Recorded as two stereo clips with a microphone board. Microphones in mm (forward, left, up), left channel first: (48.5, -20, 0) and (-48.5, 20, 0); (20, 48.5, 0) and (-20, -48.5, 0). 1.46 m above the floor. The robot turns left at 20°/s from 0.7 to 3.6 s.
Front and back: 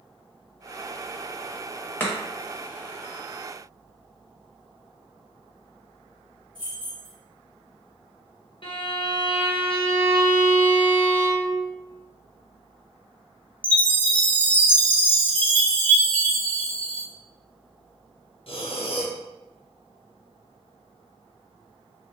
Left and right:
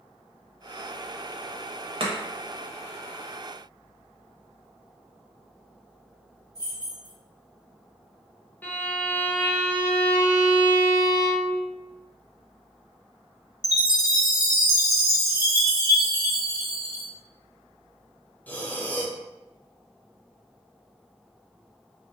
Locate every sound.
2.0 s chopping: 95° right, 0.7 m; by 2.1 s 100° right, 0.7 m
6.5 s keys jangling: 125° left, 1.3 m
8.6 s a violin: 5° right, 0.6 m
13.6 s a chime: 45° left, 0.6 m
18.5 s breathing: 5° right, 0.5 m